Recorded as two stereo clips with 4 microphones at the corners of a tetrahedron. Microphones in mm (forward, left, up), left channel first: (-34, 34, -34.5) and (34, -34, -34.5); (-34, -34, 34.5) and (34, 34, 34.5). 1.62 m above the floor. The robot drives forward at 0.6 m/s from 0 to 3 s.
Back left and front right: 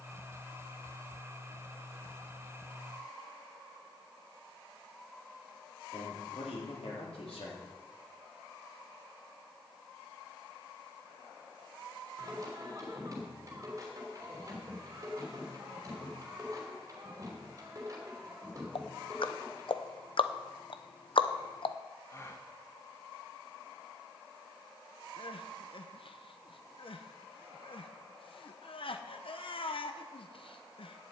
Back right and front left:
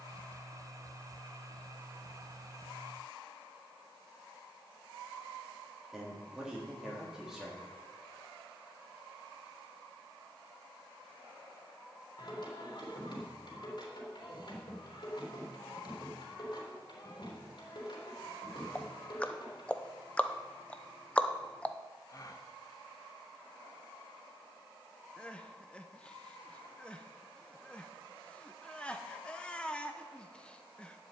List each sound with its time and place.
5.9 s a man speaking: 130° left, 4 m
12.2 s singing: 100° right, 3 m
18.8 s ticking: 150° left, 0.7 m
22.1 s a gasp: 175° right, 1.2 m
25.2 s crying: 145° left, 0.9 m